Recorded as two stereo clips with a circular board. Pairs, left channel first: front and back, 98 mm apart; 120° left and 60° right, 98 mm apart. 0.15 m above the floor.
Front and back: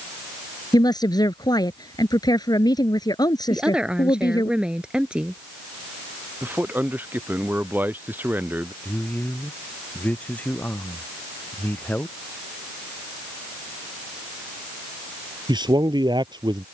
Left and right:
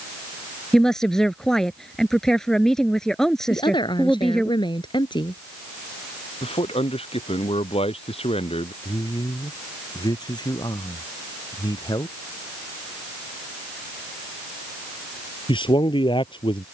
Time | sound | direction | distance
0.7 | a woman speaking | 35° left | ?
3.5 | a woman speaking | 100° left | ?
6.4 | a man speaking | 110° left | ?
8.8 | a man speaking | 75° left | ?
15.5 | a man speaking | 145° left | ?